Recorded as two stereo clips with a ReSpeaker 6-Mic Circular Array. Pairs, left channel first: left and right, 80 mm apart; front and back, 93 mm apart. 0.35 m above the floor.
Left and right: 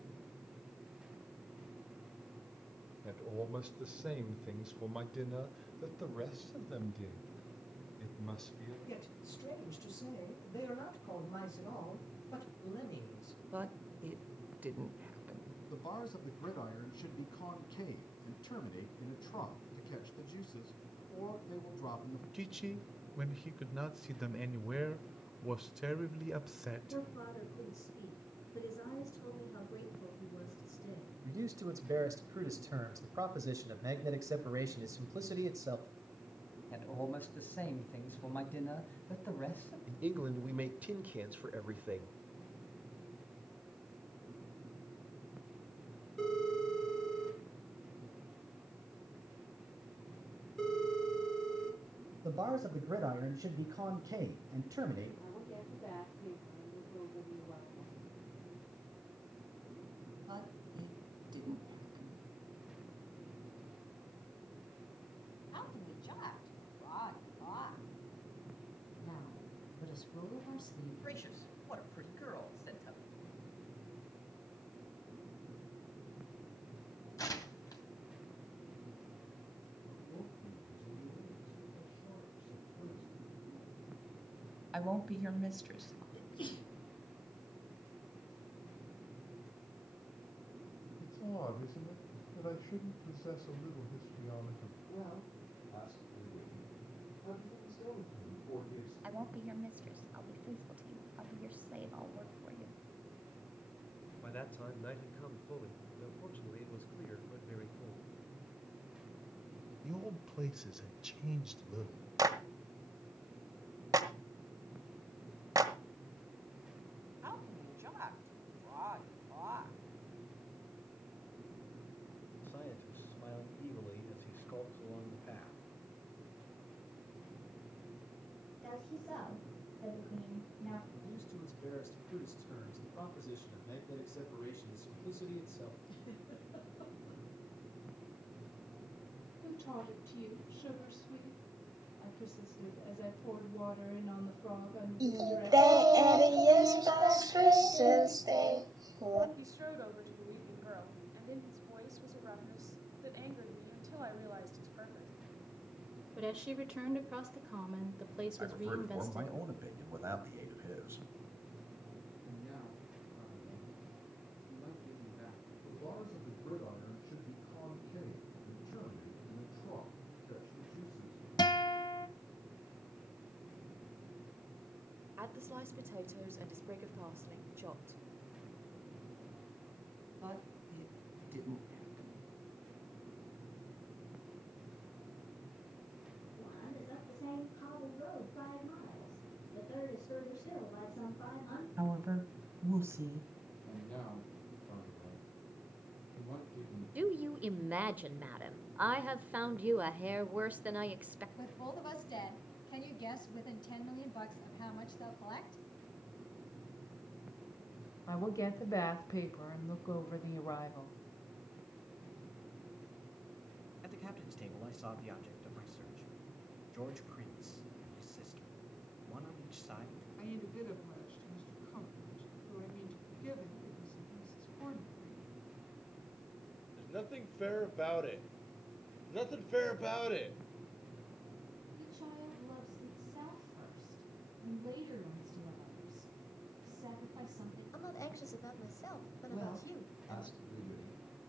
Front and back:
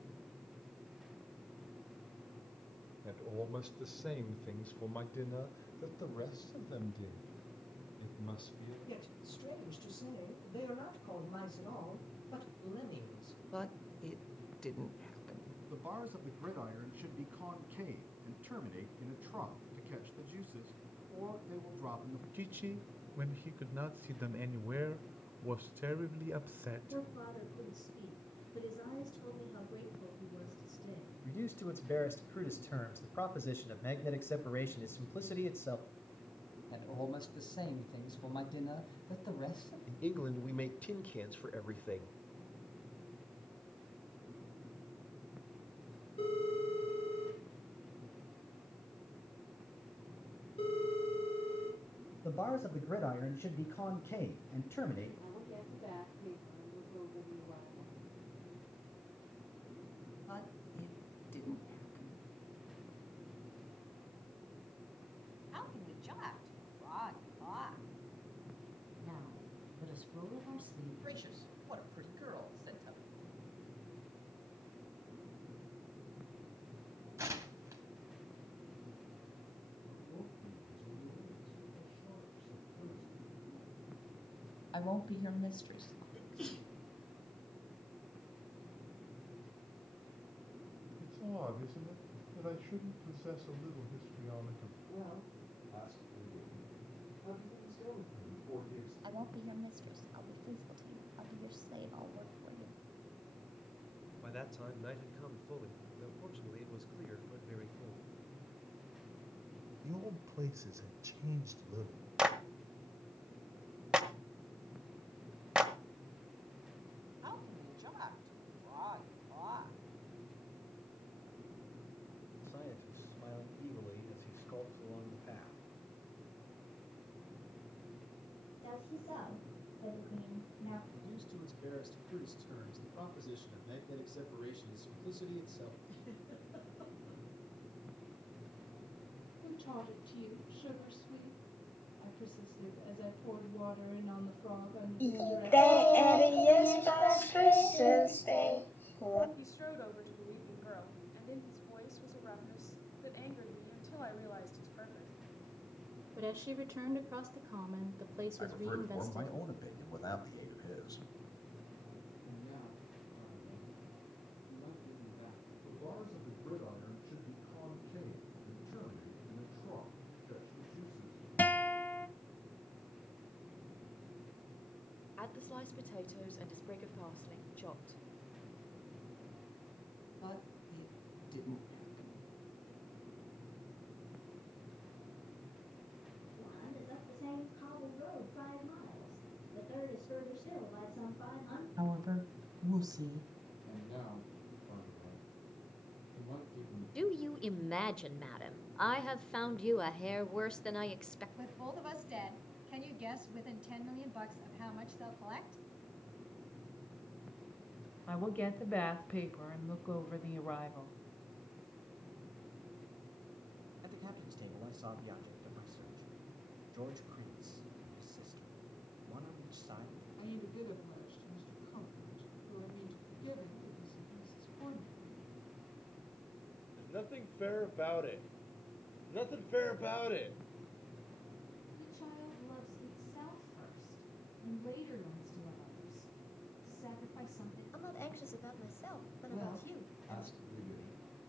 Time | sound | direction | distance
3.0 | a man speaking | 145° right | 1.5 m
8.9 | a man speaking | 40° left | 8.5 m
13.5 | a woman speaking | 70° right | 0.8 m
15.7 | a man speaking | 110° left | 2.5 m
22.3 | a man speaking | 165° right | 0.9 m
26.9 | a woman speaking | 40° left | 6 m
31.2 | a man speaking | 55° right | 1.2 m
36.7 | a man speaking | 25° left | 2.5 m
39.9 | a man speaking | 50° right | 1.2 m
46.2 | a phone ringing | 5° left | 4 m
52.2 | a man speaking | 55° right | 1.7 m
55.2 | a woman speaking | 30° left | 9.5 m
60.3 | a woman speaking | 65° right | 3 m
65.5 | a woman speaking | 90° left | 2.5 m
69.0 | a woman speaking | 105° left | 3.5 m
71.0 | a man speaking | 140° left | 2.5 m
77.2 | tearing paper | 125° left | 2.5 m
79.8 | a man speaking | 40° left | 7 m
84.7 | a woman speaking | straight ahead | 2.5 m
86.1 | a sneeze | 80° left | 5 m
91.0 | a man speaking | 100° left | 1.6 m
94.9 | a man speaking | 65° left | 7 m
99.0 | a woman speaking | 160° right | 1.7 m
104.2 | a man speaking | 80° left | 1.4 m
109.8 | a man speaking | 170° right | 1.3 m
112.2 | a clap | 105° right | 1.5 m
117.2 | a woman speaking | 145° right | 1.8 m
122.4 | a man speaking | 40° left | 1.8 m
128.6 | a woman speaking | 5° left | 8 m
130.9 | a man speaking | 30° left | 8 m
135.9 | a giggle | 70° left | 5 m
139.4 | a woman speaking | 30° left | 9.5 m
145.0 | singing | 65° right | 1.2 m
149.4 | a woman speaking | 50° right | 1.8 m
156.2 | a woman speaking | 160° right | 1.4 m
158.4 | a man speaking | 35° right | 2.5 m
162.2 | a man speaking | 5° right | 6 m
165.6 | a man speaking | 55° left | 5 m
171.4 | a guitar | 70° left | 0.6 m
175.2 | a woman speaking | 60° right | 1.1 m
180.2 | a woman speaking | 25° right | 3.5 m
186.4 | a woman speaking | 50° left | 5.5 m
191.8 | a woman speaking | 145° right | 2 m
193.7 | a man speaking | 20° left | 8.5 m
196.9 | a woman speaking | 65° right | 0.8 m
201.4 | a woman speaking | 100° left | 3 m
208.1 | a woman speaking | 65° left | 1.4 m
213.8 | a man speaking | 175° right | 1.7 m
220.2 | a woman speaking | 15° left | 3 m
226.8 | a man speaking | 20° left | 0.9 m
231.7 | a woman speaking | 55° right | 3 m
237.7 | a woman speaking | 55° left | 1.7 m
239.3 | a man speaking | 65° left | 8 m